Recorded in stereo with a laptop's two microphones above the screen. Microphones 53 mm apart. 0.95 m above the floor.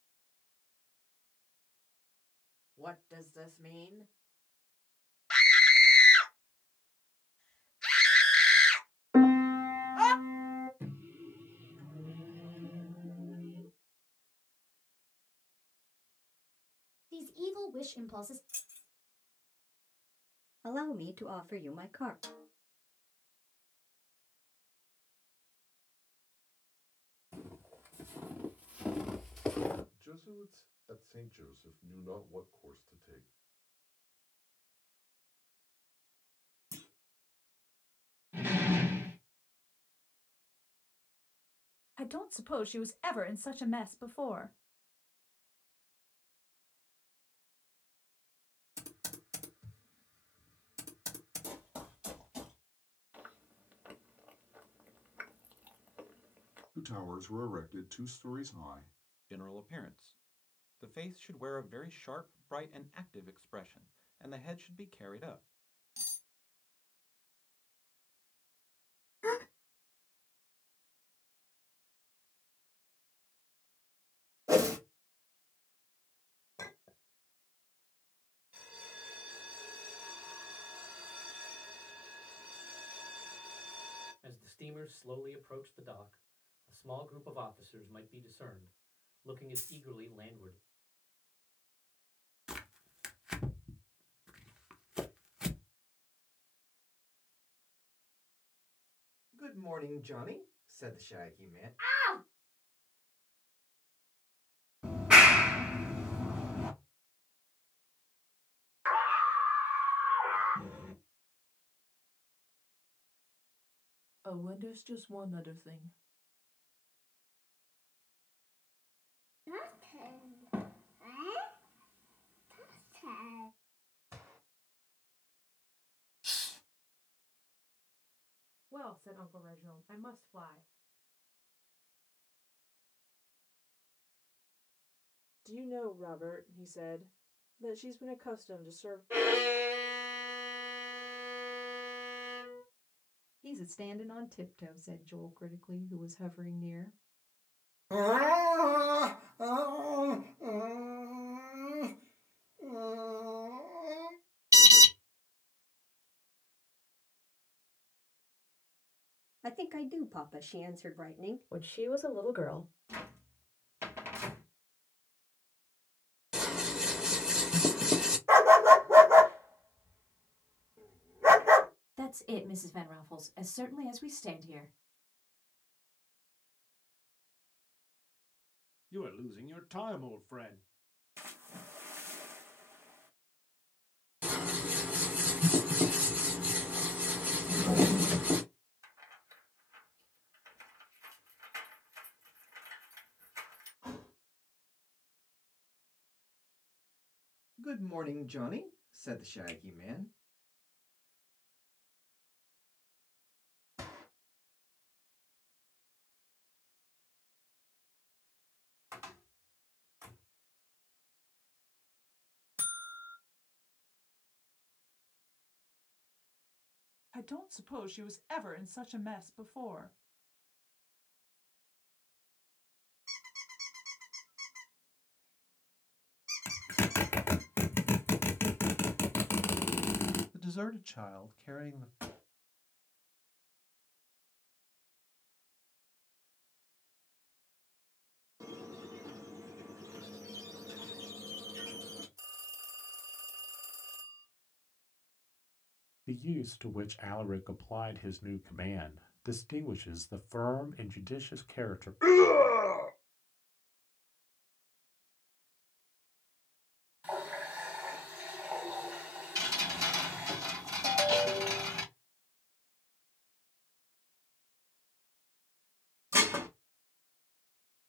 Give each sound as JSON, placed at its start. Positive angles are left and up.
{"t": 2.8, "sound": "a woman speaking", "side_deg": -35, "distance_m": 1.4}
{"t": 5.3, "sound": "a scream", "side_deg": 15, "distance_m": 0.6}
{"t": 9.1, "sound": "a piano", "side_deg": -80, "distance_m": 1.0}
{"t": 10.8, "sound": "a microwave", "side_deg": -40, "distance_m": 0.6}
{"t": 17.1, "sound": "a woman speaking", "side_deg": -75, "distance_m": 2.5}
{"t": 18.5, "sound": "keys jangling", "side_deg": -45, "distance_m": 1.1}
{"t": 20.6, "sound": "a woman speaking", "side_deg": -55, "distance_m": 1.2}
{"t": 22.2, "sound": "a snare drum", "side_deg": -80, "distance_m": 2.0}
{"t": 27.3, "sound": "footsteps", "side_deg": -50, "distance_m": 1.9}
{"t": 29.9, "sound": "a man speaking", "side_deg": -85, "distance_m": 2.0}
{"t": 36.7, "sound": "a clunk", "side_deg": -75, "distance_m": 1.0}
{"t": 38.3, "sound": "a door slam", "side_deg": -40, "distance_m": 0.9}
{"t": 42.0, "sound": "a woman speaking", "side_deg": 30, "distance_m": 0.6}
{"t": 48.8, "sound": "typing on a keyboard", "side_deg": -70, "distance_m": 1.8}
{"t": 51.4, "sound": "running footsteps", "side_deg": -30, "distance_m": 1.7}
{"t": 53.1, "sound": "chewing", "side_deg": -35, "distance_m": 0.9}
{"t": 56.8, "sound": "a man speaking", "side_deg": -75, "distance_m": 1.6}
{"t": 59.3, "sound": "a man speaking", "side_deg": 15, "distance_m": 0.7}
{"t": 66.0, "sound": "cutlery clinking", "side_deg": -65, "distance_m": 0.9}
{"t": 69.2, "sound": "a gasp", "side_deg": 35, "distance_m": 0.5}
{"t": 74.5, "sound": "a whoosh", "side_deg": -80, "distance_m": 0.9}
{"t": 76.6, "sound": "a clink", "side_deg": 80, "distance_m": 0.7}
{"t": 78.5, "sound": "a bell", "side_deg": -25, "distance_m": 1.1}
{"t": 84.2, "sound": "a man speaking", "side_deg": -35, "distance_m": 1.4}
{"t": 89.5, "sound": "a dropped coin", "side_deg": -50, "distance_m": 0.6}
{"t": 92.5, "sound": "tearing paper", "side_deg": -10, "distance_m": 0.6}
{"t": 99.3, "sound": "a man speaking", "side_deg": -50, "distance_m": 1.7}
{"t": 101.8, "sound": "a shout", "side_deg": -55, "distance_m": 1.1}
{"t": 104.8, "sound": "a clap", "side_deg": -15, "distance_m": 1.4}
{"t": 108.8, "sound": "a scream", "side_deg": -30, "distance_m": 1.1}
{"t": 114.2, "sound": "a woman speaking", "side_deg": -45, "distance_m": 0.8}
{"t": 119.5, "sound": "a child speaking", "side_deg": -35, "distance_m": 0.9}
{"t": 124.1, "sound": "a gunshot", "side_deg": -55, "distance_m": 2.0}
{"t": 126.2, "sound": "a hiss", "side_deg": -5, "distance_m": 1.1}
{"t": 128.7, "sound": "a woman speaking", "side_deg": -45, "distance_m": 1.2}
{"t": 135.4, "sound": "a woman speaking", "side_deg": -70, "distance_m": 1.8}
{"t": 139.1, "sound": "a violin", "side_deg": -45, "distance_m": 1.5}
{"t": 143.4, "sound": "a woman speaking", "side_deg": -20, "distance_m": 0.8}
{"t": 147.9, "sound": "crying", "side_deg": -60, "distance_m": 1.1}
{"t": 154.5, "sound": "an alarm", "side_deg": -75, "distance_m": 0.7}
{"t": 159.4, "sound": "a woman speaking", "side_deg": -65, "distance_m": 1.2}
{"t": 161.5, "sound": "a woman speaking", "side_deg": 35, "distance_m": 0.9}
{"t": 162.9, "sound": "a cupboard door", "side_deg": -45, "distance_m": 1.6}
{"t": 166.3, "sound": "scissors", "side_deg": -15, "distance_m": 0.8}
{"t": 168.3, "sound": "a dog barking", "side_deg": -55, "distance_m": 0.9}
{"t": 172.0, "sound": "a woman speaking", "side_deg": -80, "distance_m": 2.0}
{"t": 178.9, "sound": "a man speaking", "side_deg": 10, "distance_m": 0.8}
{"t": 181.2, "sound": "a splash", "side_deg": -50, "distance_m": 0.8}
{"t": 184.2, "sound": "scissors", "side_deg": -30, "distance_m": 1.2}
{"t": 187.4, "sound": "a drawer", "side_deg": -40, "distance_m": 1.1}
{"t": 188.8, "sound": "keys jangling", "side_deg": -75, "distance_m": 1.2}
{"t": 193.8, "sound": "a thud", "side_deg": -75, "distance_m": 2.0}
{"t": 197.6, "sound": "a man speaking", "side_deg": -15, "distance_m": 1.4}
{"t": 199.5, "sound": "a finger snap", "side_deg": -60, "distance_m": 1.0}
{"t": 203.8, "sound": "a gunshot", "side_deg": -70, "distance_m": 2.0}
{"t": 208.9, "sound": "a cupboard door", "side_deg": -55, "distance_m": 1.9}
{"t": 212.6, "sound": "a buzzer", "side_deg": -40, "distance_m": 0.5}
{"t": 217.1, "sound": "a woman speaking", "side_deg": -20, "distance_m": 1.3}
{"t": 223.1, "sound": "a squeak", "side_deg": -80, "distance_m": 1.7}
{"t": 226.4, "sound": "a zipper", "side_deg": 40, "distance_m": 0.8}
{"t": 230.3, "sound": "a man speaking", "side_deg": 15, "distance_m": 0.9}
{"t": 232.0, "sound": "a pop", "side_deg": -40, "distance_m": 0.9}
{"t": 238.4, "sound": "a squeak", "side_deg": -75, "distance_m": 1.0}
{"t": 242.2, "sound": "a phone ringing", "side_deg": -85, "distance_m": 2.5}
{"t": 246.1, "sound": "a man speaking", "side_deg": 60, "distance_m": 0.7}
{"t": 252.0, "sound": "a scream", "side_deg": 65, "distance_m": 0.7}
{"t": 257.0, "sound": "a running tap", "side_deg": -35, "distance_m": 2.0}
{"t": 259.4, "sound": "dripping", "side_deg": -75, "distance_m": 2.0}
{"t": 260.8, "sound": "a ringtone", "side_deg": -80, "distance_m": 0.9}
{"t": 266.1, "sound": "dishes clattering", "side_deg": -45, "distance_m": 0.7}